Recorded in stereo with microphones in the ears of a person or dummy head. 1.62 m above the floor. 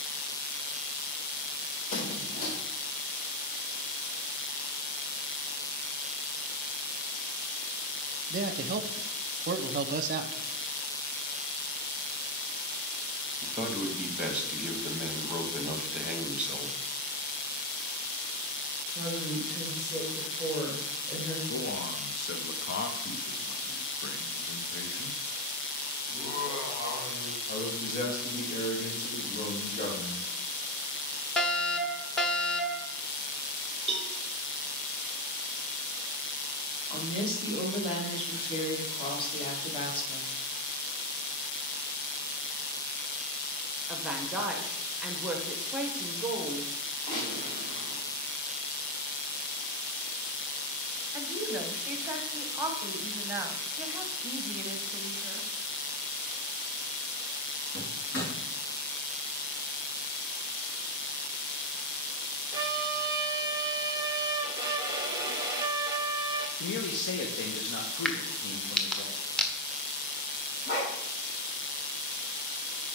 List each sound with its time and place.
1.9 s a squeak: 50° left (ahead or behind), 4.5 m
8.3 s a man speaking: 50° right (ahead or behind), 0.8 m
13.4 s a man speaking: 10° right (ahead or behind), 1.7 m
18.9 s a woman speaking: 15° left (ahead or behind), 2 m
21.5 s a man speaking: 65° left (ahead or behind), 0.8 m
26.1 s laughter: 75° left (ahead or behind), 2.5 m
27.5 s a man speaking: 45° left (ahead or behind), 3 m
31.4 s a fire alarm: centre (ahead or behind), 1.0 m
33.9 s a cowbell: 25° right (ahead or behind), 1.0 m
36.9 s a woman speaking: 25° left (ahead or behind), 2.5 m
43.9 s a woman speaking: 5° right (ahead or behind), 0.9 m
47.1 s a gunshot: 35° left (ahead or behind), 3.5 m
51.1 s a woman speaking: 10° right (ahead or behind), 1.2 m
57.7 s a drawer: 65° left (ahead or behind), 3.5 m
62.5 s a violin: 15° right (ahead or behind), 0.9 m
66.6 s a man speaking: 60° left (ahead or behind), 1.0 m
68.0 s a crack: 5° left (ahead or behind), 0.9 m
70.7 s a dog barking: 40° left (ahead or behind), 4 m